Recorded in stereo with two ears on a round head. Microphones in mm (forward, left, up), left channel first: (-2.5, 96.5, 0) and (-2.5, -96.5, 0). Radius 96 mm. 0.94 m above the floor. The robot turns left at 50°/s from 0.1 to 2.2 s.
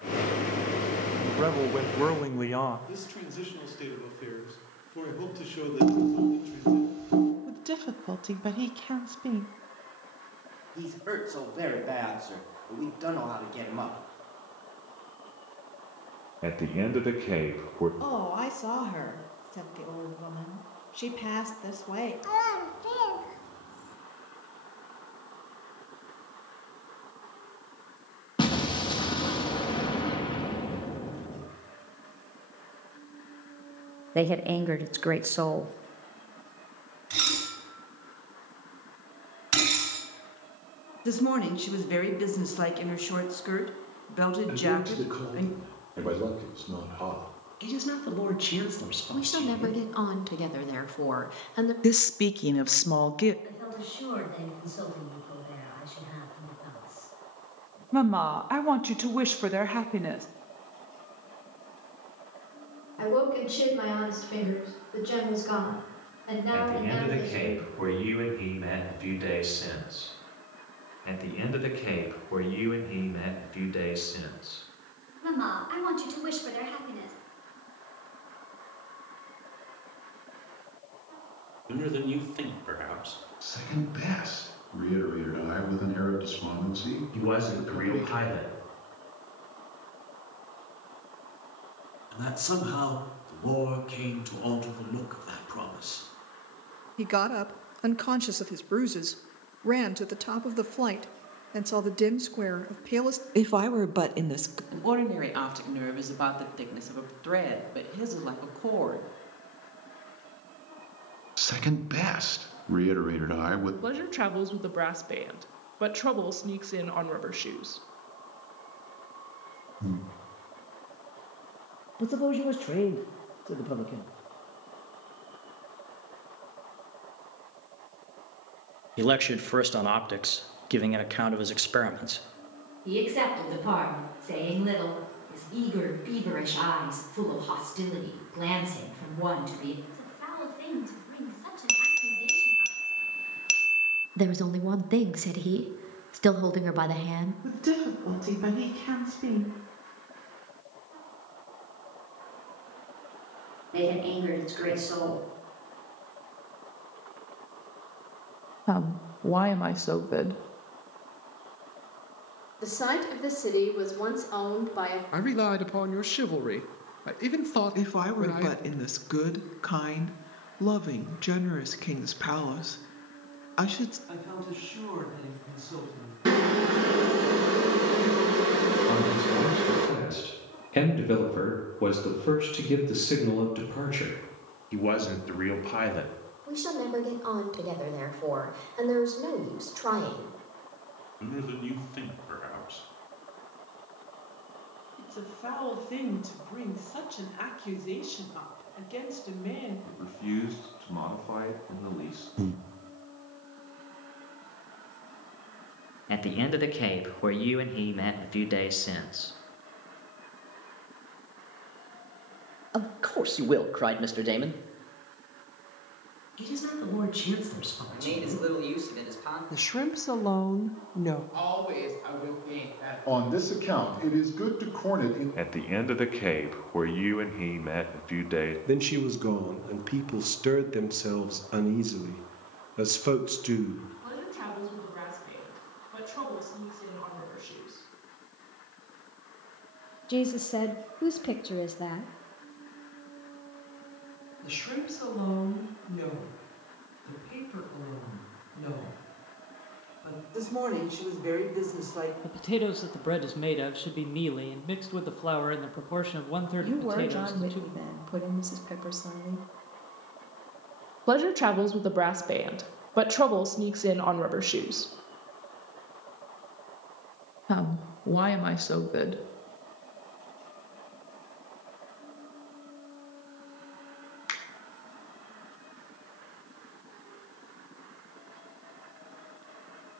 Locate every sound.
1.2 s a man speaking: 145° right, 0.6 m; by 2.8 s 165° left, 0.6 m
2.9 s a man speaking: 35° left (ahead or behind), 2.5 m
5.8 s typing on a keyboard: 70° right (ahead or behind), 2 m
7.5 s a woman speaking: 20° right (ahead or behind), 0.6 m
10.8 s a man speaking: 15° right (ahead or behind), 2.5 m
16.4 s a man speaking: 20° right (ahead or behind), 1.0 m
18.0 s a woman speaking: 35° left (ahead or behind), 1.4 m
22.2 s a child speaking: 55° left (ahead or behind), 0.8 m
28.4 s an explosion: 20° left (ahead or behind), 1.0 m
34.1 s a woman speaking: 10° right (ahead or behind), 0.6 m
37.1 s dishes clattering: 85° right, 5.5 m
41.0 s a woman speaking: 60° left (ahead or behind), 1.5 m
44.5 s a man speaking: 10° right (ahead or behind), 2 m
47.6 s a woman speaking: 45° left (ahead or behind), 2.5 m
49.1 s a woman speaking: 65° left (ahead or behind), 1.2 m
51.8 s a woman speaking: 50° left (ahead or behind), 0.5 m
53.4 s a woman speaking: 50° left (ahead or behind), 4.5 m
57.9 s a woman speaking: 10° right (ahead or behind), 0.9 m
63.0 s a woman speaking: 70° left (ahead or behind), 4 m
66.5 s a man speaking: 60° right (ahead or behind), 5 m
71.0 s a man speaking: 75° left (ahead or behind), 2.5 m
75.2 s a woman speaking: 60° right (ahead or behind), 4 m
81.7 s a man speaking: 35° right (ahead or behind), 2.5 m
83.4 s a man speaking: 65° left (ahead or behind), 5 m
87.1 s a man speaking: 75° left (ahead or behind), 4.5 m
92.1 s a man speaking: 75° left (ahead or behind), 2.5 m
97.0 s a woman speaking: 40° right (ahead or behind), 0.6 m
103.3 s a woman speaking: 25° right (ahead or behind), 0.5 m
104.7 s a woman speaking: 70° right (ahead or behind), 1.7 m
111.4 s a man speaking: 80° right, 1.0 m
113.8 s a woman speaking: 50° right (ahead or behind), 0.8 m
119.8 s breathing: 50° right (ahead or behind), 4 m
122.0 s a man speaking: 30° left (ahead or behind), 0.9 m
129.0 s a man speaking: 50° right (ahead or behind), 0.8 m
132.8 s a woman speaking: 45° right (ahead or behind), 4 m
139.8 s a woman speaking: 75° left (ahead or behind), 3.5 m
141.7 s a bell: 5° right (ahead or behind), 0.9 m
144.2 s a woman speaking: 55° right (ahead or behind), 1.0 m
147.4 s a woman speaking: 65° right (ahead or behind), 2 m
153.7 s a woman speaking: 75° right (ahead or behind), 3.5 m
158.7 s a woman speaking: 10° left (ahead or behind), 0.5 m
162.6 s a woman speaking: 15° left (ahead or behind), 2 m
165.1 s a man speaking: 50° left (ahead or behind), 0.7 m
167.8 s a woman speaking: 60° left (ahead or behind), 0.9 m
174.1 s a woman speaking: 25° right (ahead or behind), 6 m
176.2 s boiling: 20° right (ahead or behind), 6 m
178.9 s a man speaking: 35° left (ahead or behind), 1.8 m
184.7 s a man speaking: 40° left (ahead or behind), 1.7 m
186.5 s a woman speaking: 15° right (ahead or behind), 3 m
191.2 s a man speaking: 45° left (ahead or behind), 2.5 m
195.0 s a woman speaking: 30° left (ahead or behind), 2.5 m
199.8 s a man speaking: 75° left (ahead or behind), 1.2 m
202.4 s breathing: 30° right (ahead or behind), 0.5 m
206.1 s a man speaking: 60° left (ahead or behind), 1.1 m
212.7 s a man speaking: 20° right (ahead or behind), 1.0 m
216.4 s a woman speaking: 80° left, 4 m
217.9 s a man speaking: 75° right (ahead or behind), 3 m
219.5 s a woman speaking: 15° left (ahead or behind), 0.7 m
221.3 s a woman speaking: 60° right (ahead or behind), 5 m
223.1 s a man speaking: 15° left (ahead or behind), 2 m
225.4 s a man speaking: 5° left (ahead or behind), 1.1 m
228.7 s a man speaking: 40° right (ahead or behind), 1.0 m
234.0 s a woman speaking: 20° right (ahead or behind), 7 m
240.1 s a woman speaking: 20° left (ahead or behind), 0.7 m
244.4 s a woman speaking: 80° left, 4 m
250.3 s a woman speaking: 15° right (ahead or behind), 2.5 m
252.2 s a man speaking: 25° left (ahead or behind), 0.8 m
256.6 s a woman speaking: 20° right (ahead or behind), 1.5 m
261.1 s a woman speaking: 15° right (ahead or behind), 0.8 m
267.5 s a woman speaking: 50° left (ahead or behind), 1.0 m
274.3 s a finger snap: 80° left, 1.7 m